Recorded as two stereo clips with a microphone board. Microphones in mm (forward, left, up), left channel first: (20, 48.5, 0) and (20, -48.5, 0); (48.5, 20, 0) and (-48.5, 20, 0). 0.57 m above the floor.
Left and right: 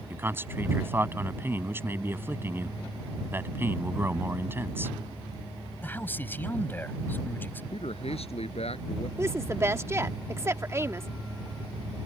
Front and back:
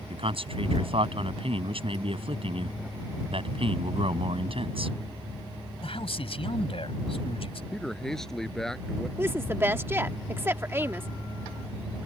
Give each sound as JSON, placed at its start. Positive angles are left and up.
{"t": 0.1, "sound": "a man speaking", "azimuth_deg": -160}
{"t": 5.8, "sound": "a man speaking", "azimuth_deg": 20}
{"t": 7.7, "sound": "a man speaking", "azimuth_deg": 85}
{"t": 9.2, "sound": "a woman speaking", "azimuth_deg": -130}